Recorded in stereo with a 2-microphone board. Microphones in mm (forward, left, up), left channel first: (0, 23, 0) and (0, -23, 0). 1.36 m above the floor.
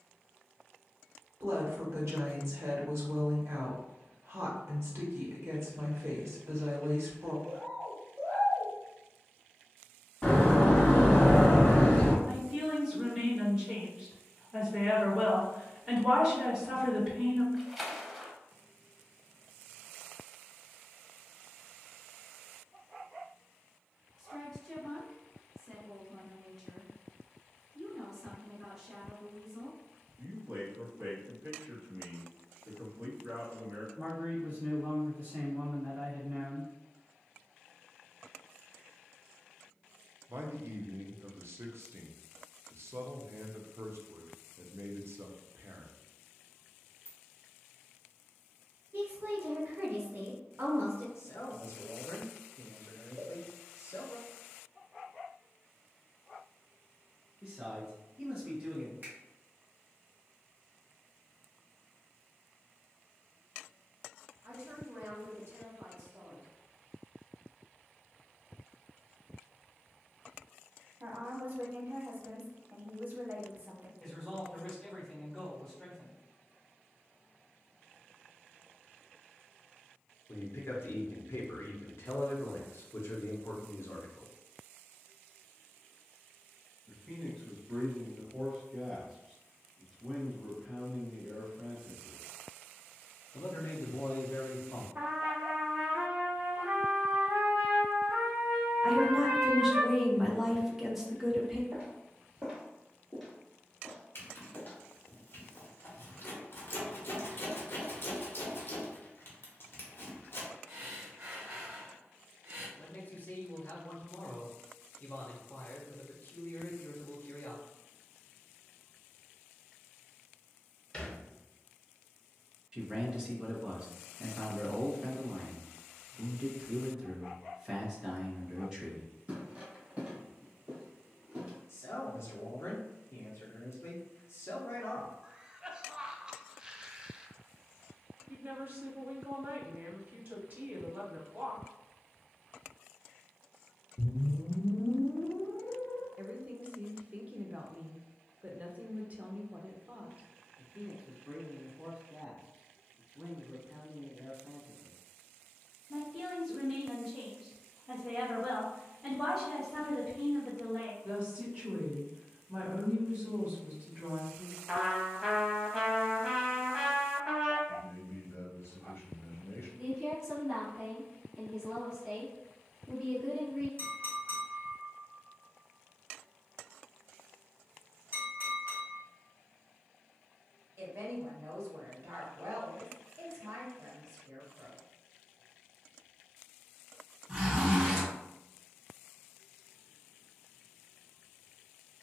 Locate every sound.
1.4 s a woman speaking: 65° right (ahead or behind), 1.0 m
7.5 s a bird: 20° left (ahead or behind), 1.2 m
10.2 s a door slam: 20° left (ahead or behind), 1.6 m
12.2 s a woman speaking: 15° right (ahead or behind), 1.6 m
17.5 s a splash: 5° right (ahead or behind), 0.6 m
24.2 s a woman speaking: 5° right (ahead or behind), 1.2 m
30.2 s a man speaking: 50° right (ahead or behind), 1.6 m
34.0 s a man speaking: 45° right (ahead or behind), 1.9 m
40.3 s a man speaking: 60° right (ahead or behind), 0.5 m
47.0 s a ringtone: 35° right (ahead or behind), 1.4 m
48.9 s a woman speaking: 55° right (ahead or behind), 1.0 m
51.1 s a man speaking: 90° left, 0.8 m
53.2 s a pop: 25° right (ahead or behind), 0.7 m
57.4 s a man speaking: 20° right (ahead or behind), 0.8 m
59.0 s a finger snap: 40° right (ahead or behind), 1.9 m
64.4 s a woman speaking: 60° right (ahead or behind), 0.9 m
71.0 s a woman speaking: 40° right (ahead or behind), 0.8 m
74.0 s a man speaking: 5° left (ahead or behind), 1.6 m
80.3 s a man speaking: 65° left (ahead or behind), 0.8 m
86.9 s a man speaking: 5° right (ahead or behind), 1.1 m
93.3 s a man speaking: 65° left (ahead or behind), 0.6 m
95.0 s a trumpet: 35° right (ahead or behind), 1.1 m
98.8 s a woman speaking: 5° right (ahead or behind), 0.8 m
101.7 s footsteps: 30° right (ahead or behind), 1.8 m; by 104.8 s 35° left (ahead or behind), 1.6 m
104.2 s a zipper: 50° left (ahead or behind), 0.8 m
110.7 s breathing: 65° right (ahead or behind), 1.0 m
112.8 s a man speaking: 40° left (ahead or behind), 0.9 m
120.9 s a thud: 20° left (ahead or behind), 0.7 m
122.7 s a man speaking: 15° right (ahead or behind), 1.0 m
129.3 s footsteps: 30° right (ahead or behind), 1.7 m
131.7 s a man speaking: 65° left (ahead or behind), 0.7 m
135.2 s a cough: 20° right (ahead or behind), 0.5 m
138.3 s a woman speaking: 45° right (ahead or behind), 0.9 m
144.0 s a whoosh: 50° left (ahead or behind), 0.5 m
146.2 s a woman speaking: 35° right (ahead or behind), 0.5 m
150.6 s a man speaking: 15° right (ahead or behind), 1.7 m
155.9 s a woman speaking: centre (ahead or behind), 0.9 m
161.0 s a woman speaking: 35° right (ahead or behind), 1.9 m
164.7 s a trumpet: 10° right (ahead or behind), 0.8 m
167.7 s a man speaking: 70° left (ahead or behind), 0.9 m
169.8 s a woman speaking: 15° right (ahead or behind), 1.7 m
173.8 s a clink: 50° right (ahead or behind), 1.4 m
180.8 s a woman speaking: 70° right (ahead or behind), 1.0 m
187.3 s a zipper: 15° right (ahead or behind), 1.4 m